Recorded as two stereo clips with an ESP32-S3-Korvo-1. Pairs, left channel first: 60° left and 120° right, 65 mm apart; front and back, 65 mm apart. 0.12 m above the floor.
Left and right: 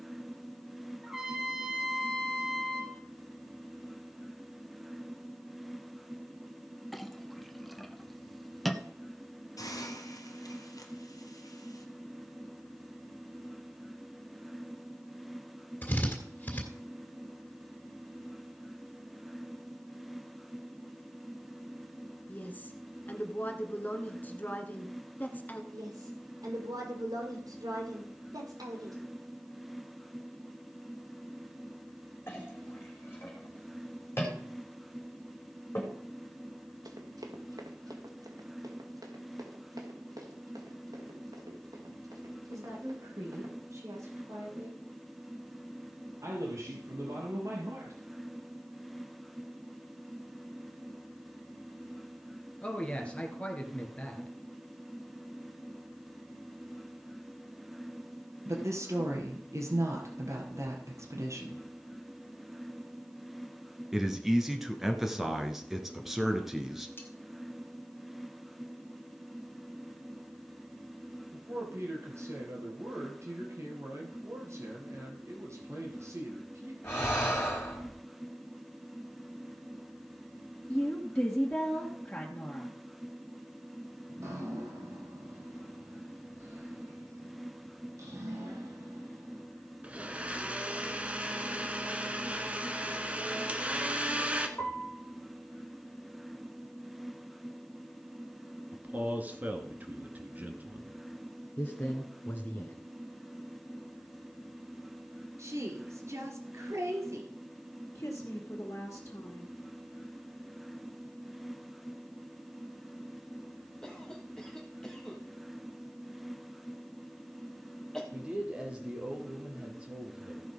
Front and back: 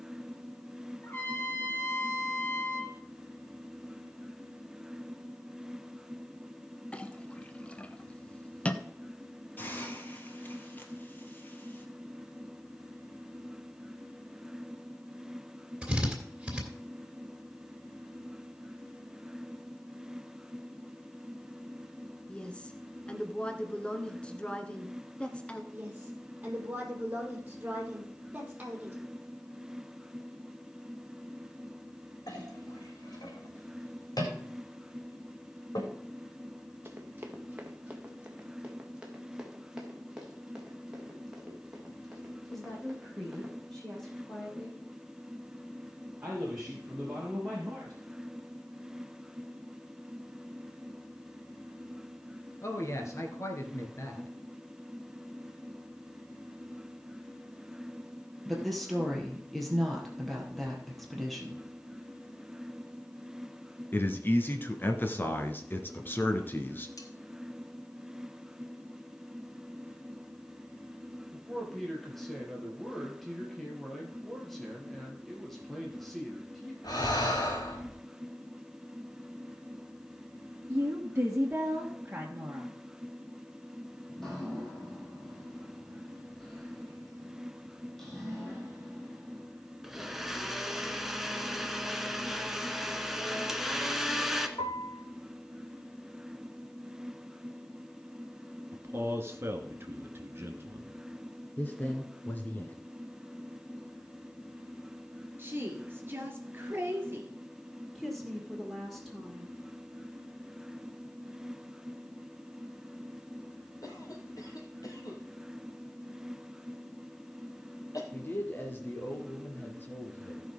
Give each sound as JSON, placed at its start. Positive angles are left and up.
{"t": 1.0, "sound": "a trumpet", "azimuth_deg": -45, "distance_m": 1.6}
{"t": 6.9, "sound": "a clink", "azimuth_deg": -25, "distance_m": 0.7}
{"t": 9.6, "sound": "a hiss", "azimuth_deg": 55, "distance_m": 1.5}
{"t": 15.8, "sound": "a drill", "azimuth_deg": 110, "distance_m": 2.5}
{"t": 22.3, "sound": "a woman speaking", "azimuth_deg": 50, "distance_m": 1.3}
{"t": 25.7, "sound": "a woman speaking", "azimuth_deg": -110, "distance_m": 4.0}
{"t": 32.3, "sound": "a clink", "azimuth_deg": 5, "distance_m": 4.0}
{"t": 36.9, "sound": "running footsteps", "azimuth_deg": -120, "distance_m": 1.6}
{"t": 42.5, "sound": "a woman speaking", "azimuth_deg": -85, "distance_m": 6.0}
{"t": 46.2, "sound": "a man speaking", "azimuth_deg": -100, "distance_m": 3.0}
{"t": 52.6, "sound": "a man speaking", "azimuth_deg": -5, "distance_m": 2.0}
{"t": 58.5, "sound": "a woman speaking", "azimuth_deg": -85, "distance_m": 2.5}
{"t": 63.9, "sound": "a man speaking", "azimuth_deg": -35, "distance_m": 1.4}
{"t": 67.0, "sound": "cutlery clinking", "azimuth_deg": 10, "distance_m": 1.5}
{"t": 71.3, "sound": "a man speaking", "azimuth_deg": -85, "distance_m": 3.0}
{"t": 76.8, "sound": "breathing", "azimuth_deg": 5, "distance_m": 3.5}
{"t": 80.7, "sound": "a woman speaking", "azimuth_deg": 120, "distance_m": 1.7}
{"t": 84.1, "sound": "dripping", "azimuth_deg": -80, "distance_m": 4.0}
{"t": 89.8, "sound": "a blender", "azimuth_deg": -105, "distance_m": 1.1}
{"t": 94.6, "sound": "a piano", "azimuth_deg": -5, "distance_m": 4.0}
{"t": 98.7, "sound": "a man speaking", "azimuth_deg": -165, "distance_m": 1.5}
{"t": 101.6, "sound": "a man speaking", "azimuth_deg": 30, "distance_m": 1.4}
{"t": 105.4, "sound": "a woman speaking", "azimuth_deg": -135, "distance_m": 2.5}
{"t": 108.0, "sound": "a woman speaking", "azimuth_deg": 95, "distance_m": 2.0}
{"t": 113.8, "sound": "a cough", "azimuth_deg": -20, "distance_m": 3.5}
{"t": 118.1, "sound": "a man speaking", "azimuth_deg": -50, "distance_m": 2.5}